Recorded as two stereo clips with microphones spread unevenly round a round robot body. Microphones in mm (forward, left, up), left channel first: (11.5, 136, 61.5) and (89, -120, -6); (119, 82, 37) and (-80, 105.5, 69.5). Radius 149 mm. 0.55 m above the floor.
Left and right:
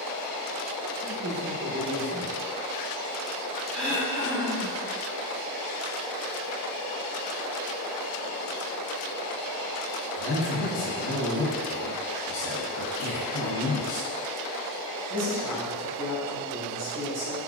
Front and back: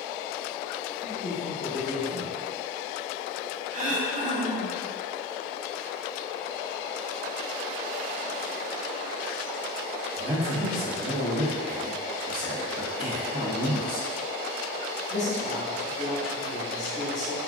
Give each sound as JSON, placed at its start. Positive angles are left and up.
{"t": 1.0, "sound": "a man speaking", "azimuth_deg": -60, "distance_m": 1.3}
{"t": 3.7, "sound": "throat clearing", "azimuth_deg": -145, "distance_m": 0.9}
{"t": 10.2, "sound": "a man speaking", "azimuth_deg": 135, "distance_m": 1.2}
{"t": 15.1, "sound": "a man speaking", "azimuth_deg": -75, "distance_m": 1.7}